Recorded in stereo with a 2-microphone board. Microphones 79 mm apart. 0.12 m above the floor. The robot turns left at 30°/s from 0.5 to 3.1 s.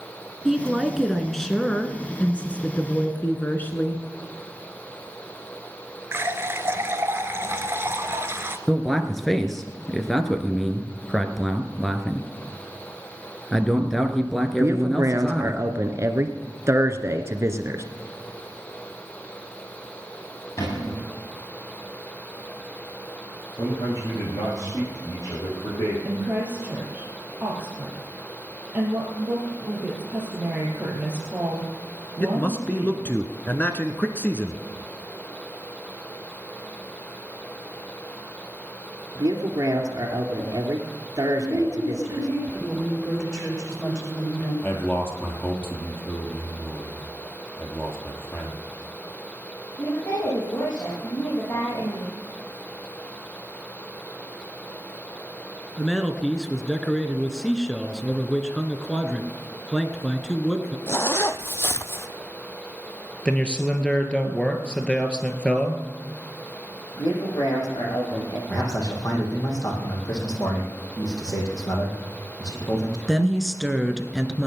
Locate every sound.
0.5 s a woman speaking: 5° right (ahead or behind), 1.5 m; by 4.0 s 20° left (ahead or behind), 1.5 m
6.1 s a running tap: 35° right (ahead or behind), 1.1 m
8.7 s a man speaking: centre (ahead or behind), 1.6 m
14.6 s a man speaking: 40° right (ahead or behind), 1.4 m
20.6 s a cupboard door: 45° left (ahead or behind), 8.5 m
23.6 s a man speaking: 50° left (ahead or behind), 6 m
26.1 s a woman speaking: 25° right (ahead or behind), 3.5 m
32.2 s a man speaking: 25° left (ahead or behind), 1.1 m
39.1 s a man speaking: 45° right (ahead or behind), 2.5 m
41.4 s a woman speaking: 10° left (ahead or behind), 8.5 m
44.6 s a man speaking: 30° left (ahead or behind), 3 m
49.8 s a woman speaking: 55° left (ahead or behind), 7 m
55.8 s a man speaking: 10° left (ahead or behind), 1.5 m
60.9 s a zipper: 35° left (ahead or behind), 0.7 m
63.2 s a man speaking: 15° left (ahead or behind), 1.9 m
66.9 s a man speaking: 50° left (ahead or behind), 5.5 m
68.5 s a man speaking: 55° left (ahead or behind), 5 m
73.1 s a woman speaking: centre (ahead or behind), 1.3 m